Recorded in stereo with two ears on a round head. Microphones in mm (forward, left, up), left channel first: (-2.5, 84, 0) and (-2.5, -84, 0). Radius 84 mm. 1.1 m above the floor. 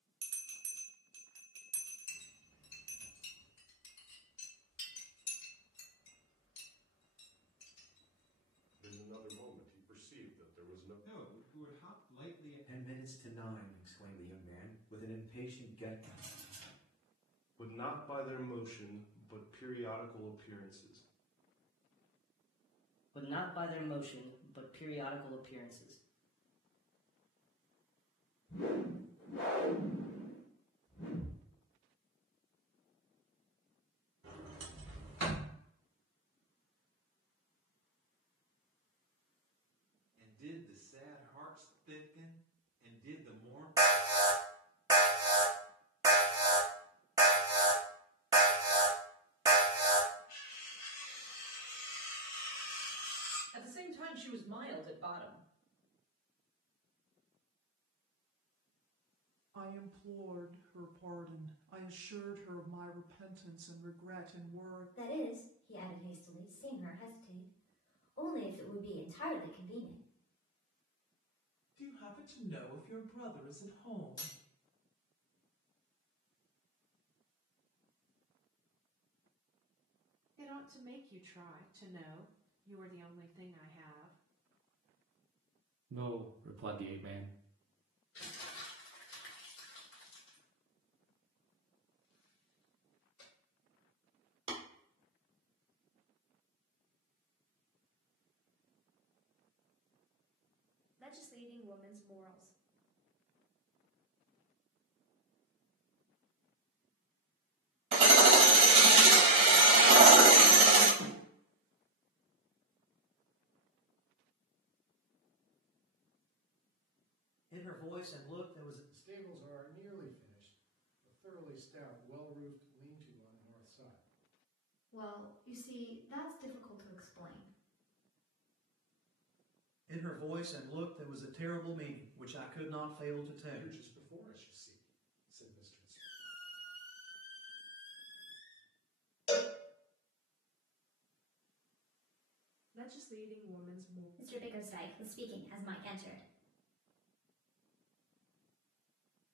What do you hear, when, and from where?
0.2 s a bell: 60° right (ahead or behind), 1.1 m
2.1 s a clink: 70° left (ahead or behind), 1.8 m
8.8 s a man speaking: 45° right (ahead or behind), 1.0 m
11.1 s a man speaking: 80° left, 1.8 m
12.7 s a man speaking: 35° left (ahead or behind), 1.2 m
16.0 s a drawer: 35° right (ahead or behind), 1.6 m
17.6 s a man speaking: 25° left (ahead or behind), 0.7 m
23.1 s a man speaking: 30° left (ahead or behind), 0.7 m
28.5 s a whoosh: 65° left (ahead or behind), 1.6 m
34.2 s a sliding door: 75° right (ahead or behind), 1.5 m
40.2 s a man speaking: 50° right (ahead or behind), 0.9 m
43.8 s an alarm: 20° right (ahead or behind), 0.8 m
50.3 s cutlery clinking: 45° left (ahead or behind), 1.4 m
53.5 s a woman speaking: 75° right (ahead or behind), 1.6 m
59.5 s a woman speaking: 65° right (ahead or behind), 0.5 m
65.0 s a woman speaking: 60° left (ahead or behind), 1.8 m
71.8 s a woman speaking: 60° left (ahead or behind), 1.6 m
74.2 s cutlery clinking: 25° left (ahead or behind), 1.1 m
80.4 s a woman speaking: 20° right (ahead or behind), 0.6 m
85.9 s a man speaking: 65° right (ahead or behind), 0.5 m
88.2 s crumpling: 65° left (ahead or behind), 1.4 m
94.5 s tapping: 30° right (ahead or behind), 1.2 m
101.0 s a woman speaking: 5° right (ahead or behind), 0.9 m
107.9 s hammering: 35° right (ahead or behind), 0.8 m
111.0 s a snare drum: 35° right (ahead or behind), 1.6 m
117.5 s a man speaking: 30° left (ahead or behind), 0.7 m
118.9 s a man speaking: 65° right (ahead or behind), 1.6 m
124.9 s a woman speaking: 70° left (ahead or behind), 1.3 m
129.9 s a man speaking: 65° right (ahead or behind), 0.9 m
133.6 s a man speaking: 60° right (ahead or behind), 1.2 m
135.9 s a squeak: 45° left (ahead or behind), 1.7 m
139.3 s a cowbell: 35° left (ahead or behind), 1.0 m
142.7 s a woman speaking: 50° right (ahead or behind), 0.9 m
144.2 s a woman speaking: 55° right (ahead or behind), 1.5 m